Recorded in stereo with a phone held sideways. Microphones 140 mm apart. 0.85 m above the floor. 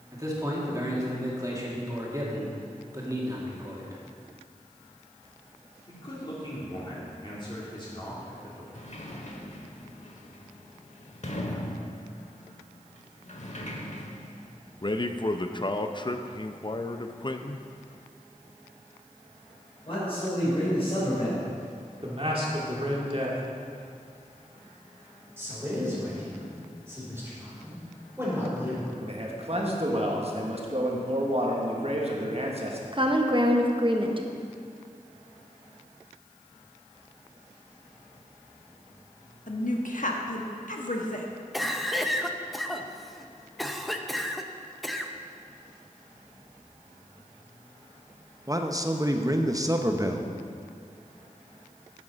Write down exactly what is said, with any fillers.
At this point, the variance of mid-glacial people are given, but need not be quoted. A good-looking woman answered is not. Ready for the trial trip? Inquired of Quentin. Why did somebody bring this up a bit? The Mask of the Red Death. So it is waiting, said Mister Malcolm. When not you. They have cleansed the wells. They must go and pour water on the graves of their ancestors. Common ground of agreement. A new cap and everything. Why don't somebody ring the supper bell?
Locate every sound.
0.1 s a man speaking: 25° right (ahead or behind), 2 m
5.9 s a man speaking: 35° left (ahead or behind), 2.5 m
8.8 s a sliding door: 55° left (ahead or behind), 1.1 m
14.8 s a man speaking: 35° left (ahead or behind), 0.5 m
19.9 s a man speaking: 40° left (ahead or behind), 3.5 m
22.0 s a man speaking: 40° right (ahead or behind), 1.9 m
25.4 s a man speaking: 15° right (ahead or behind), 4 m
29.0 s a man speaking: 45° right (ahead or behind), 1.4 m
32.9 s a woman speaking: 40° right (ahead or behind), 0.9 m
39.5 s a woman speaking: 70° left (ahead or behind), 1.2 m
41.5 s a cough: centre (ahead or behind), 0.7 m
48.5 s a man speaking: 25° right (ahead or behind), 0.7 m